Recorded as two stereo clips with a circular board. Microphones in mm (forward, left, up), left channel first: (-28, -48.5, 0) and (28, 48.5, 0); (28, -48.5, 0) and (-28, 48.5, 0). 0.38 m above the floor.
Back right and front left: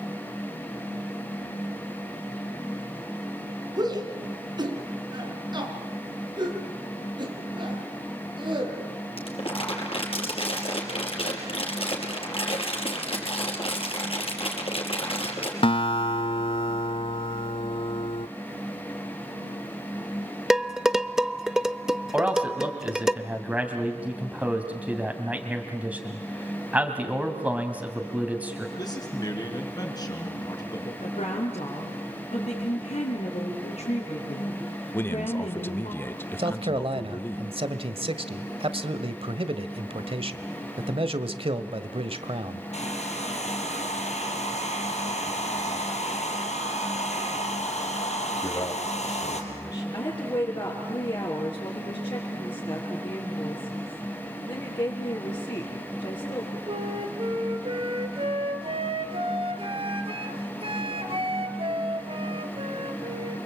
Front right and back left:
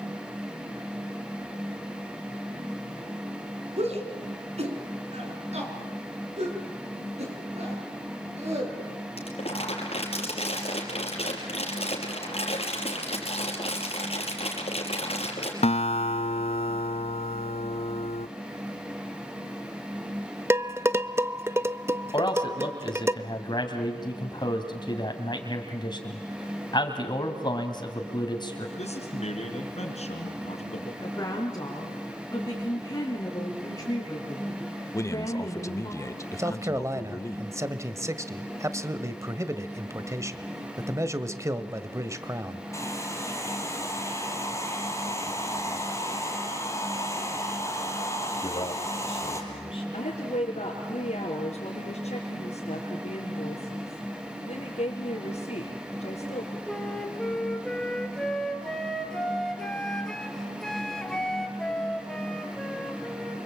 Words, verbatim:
Or else it looked as if it had gradually decomposed into that night-hare condition, out of the overflowings of the polluted stream. This is merely an invention of the book. The brown dog would be companion of a retriever breed. Williams offered to mediate. South Carolina, in seventeen sixty, absolutely prohibited importation, but the measure was killed by the British Crown. I had to wait about three hours while he was checking the stuff with the invoices. Then he gave me a receipt, which I still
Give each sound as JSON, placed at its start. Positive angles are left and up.
{"t": 3.8, "sound": "a shout", "azimuth_deg": 110, "distance_m": 4.0}
{"t": 9.2, "sound": "crumpling", "azimuth_deg": -85, "distance_m": 5.0}
{"t": 15.6, "sound": "a guitar", "azimuth_deg": -80, "distance_m": 0.6}
{"t": 20.5, "sound": "dishes clattering", "azimuth_deg": 140, "distance_m": 0.7}
{"t": 22.1, "sound": "a man speaking", "azimuth_deg": -15, "distance_m": 2.5}
{"t": 28.8, "sound": "a man speaking", "azimuth_deg": -65, "distance_m": 4.5}
{"t": 31.0, "sound": "a woman speaking", "azimuth_deg": -120, "distance_m": 4.5}
{"t": 34.9, "sound": "a man speaking", "azimuth_deg": -75, "distance_m": 0.8}
{"t": 36.4, "sound": "a man speaking", "azimuth_deg": 65, "distance_m": 1.5}
{"t": 42.7, "sound": "a hair dryer", "azimuth_deg": -125, "distance_m": 3.0}
{"t": 48.4, "sound": "a man speaking", "azimuth_deg": -75, "distance_m": 2.5}
{"t": 49.9, "sound": "a woman speaking", "azimuth_deg": -70, "distance_m": 4.5}
{"t": 56.7, "sound": "a flute", "azimuth_deg": 25, "distance_m": 1.8}